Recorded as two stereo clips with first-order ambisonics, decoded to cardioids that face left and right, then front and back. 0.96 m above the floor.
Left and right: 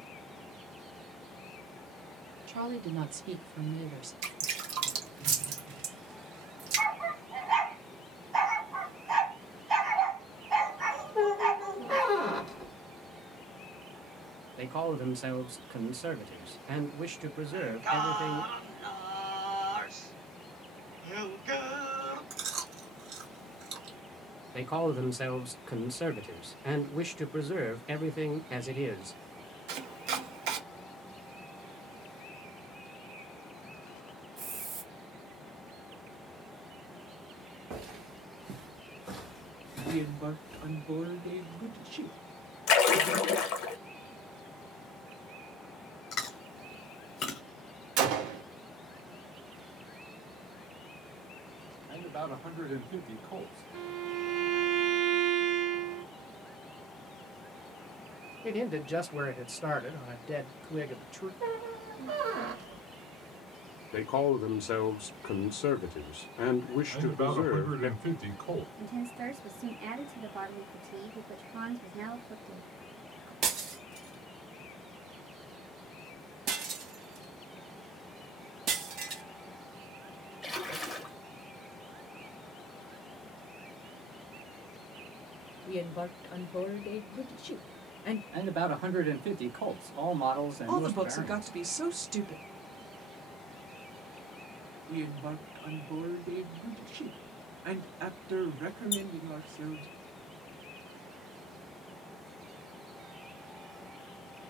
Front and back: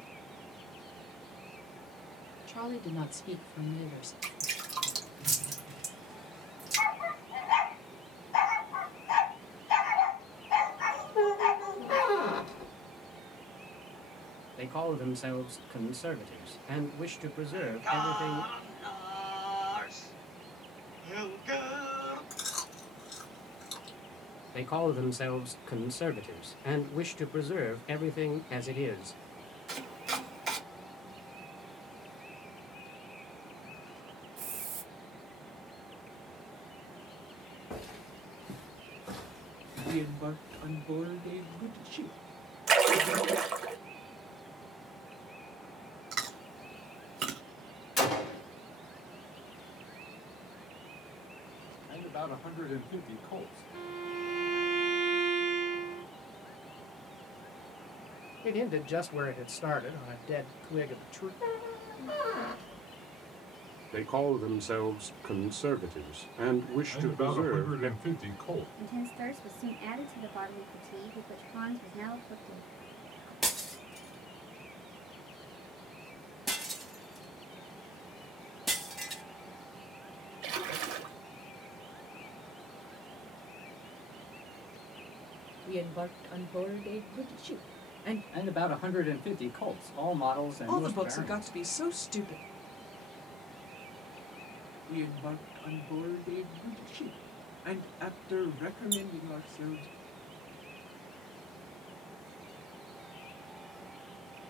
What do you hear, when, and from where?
2.5 s a woman speaking: 80° right, 1.4 m; by 4.1 s 20° right, 0.8 m
4.2 s dripping: 105° right, 1.1 m
6.8 s a dog barking: 20° right, 1.5 m
11.2 s a squeak: 10° left, 0.6 m
14.6 s a man speaking: 105° right, 0.9 m
17.5 s singing: 85° right, 1.7 m
22.3 s chewing: 60° right, 1.5 m
24.5 s a man speaking: 10° right, 0.6 m
29.7 s chopping: 110° right, 0.9 m
34.4 s a hiss: 145° right, 1.1 m
37.7 s footsteps: 55° right, 1.2 m; by 40.8 s 120° left, 1.1 m
39.9 s a woman speaking: 155° right, 1.3 m
42.7 s a splash: 120° left, 0.7 m
46.1 s chewing: 135° left, 0.9 m
48.0 s a gunshot: 65° right, 1.2 m
51.9 s a man speaking: 25° right, 1.3 m
53.7 s a violin: 90° right, 1.4 m
58.4 s a man speaking: 5° left, 0.6 m
61.4 s a squeak: 65° right, 1.4 m
63.9 s a man speaking: 120° left, 0.5 m
66.9 s a man speaking: 85° right, 1.9 m
68.8 s a woman speaking: 145° right, 1.4 m
73.4 s breaking glass: 90° right, 0.9 m
80.4 s a splash: 170° left, 0.8 m
85.7 s a woman speaking: 95° left, 0.7 m
88.3 s a man speaking: 65° right, 1.5 m
90.7 s a woman speaking: 50° right, 0.8 m
94.9 s a woman speaking: 70° right, 1.6 m
98.9 s a squeak: 130° left, 0.6 m